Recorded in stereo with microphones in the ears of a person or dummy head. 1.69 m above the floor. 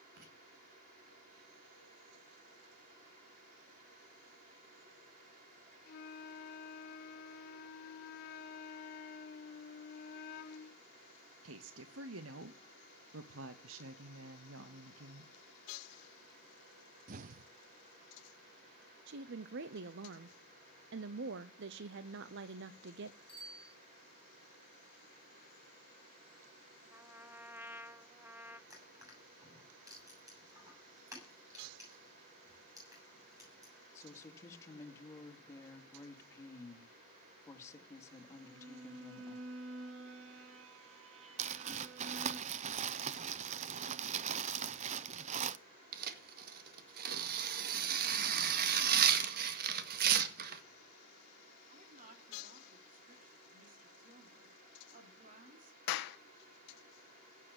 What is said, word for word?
Tastes different, you know, replied the Shaggy Man, yawning again. She had been greatly alarmed, and the more that she had not light enough to get. So Sir Tristram endured their great pain, for sickness had undertaken him.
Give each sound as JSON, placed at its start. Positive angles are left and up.
{"t": 0.2, "sound": "writing", "side_deg": -55, "distance_m": 3.5}
{"t": 5.9, "sound": "a flute", "side_deg": 50, "distance_m": 1.2}
{"t": 11.4, "sound": "a woman speaking", "side_deg": -85, "distance_m": 0.9}
{"t": 17.1, "sound": "an explosion", "side_deg": -50, "distance_m": 0.5}
{"t": 19.1, "sound": "a woman speaking", "side_deg": -65, "distance_m": 0.7}
{"t": 23.3, "sound": "a bicycle bell", "side_deg": 30, "distance_m": 8.0}
{"t": 26.9, "sound": "a trumpet", "side_deg": -10, "distance_m": 0.8}
{"t": 28.7, "sound": "crushing", "side_deg": -10, "distance_m": 7.0}
{"t": 34.0, "sound": "a woman speaking", "side_deg": 15, "distance_m": 2.5}
{"t": 38.4, "sound": "a violin", "side_deg": -75, "distance_m": 2.0}
{"t": 41.4, "sound": "crumpling", "side_deg": -45, "distance_m": 0.6}
{"t": 45.9, "sound": "tearing paper", "side_deg": -60, "distance_m": 1.7}
{"t": 51.7, "sound": "a woman speaking", "side_deg": -40, "distance_m": 3.0}
{"t": 55.9, "sound": "a clap", "side_deg": 65, "distance_m": 1.1}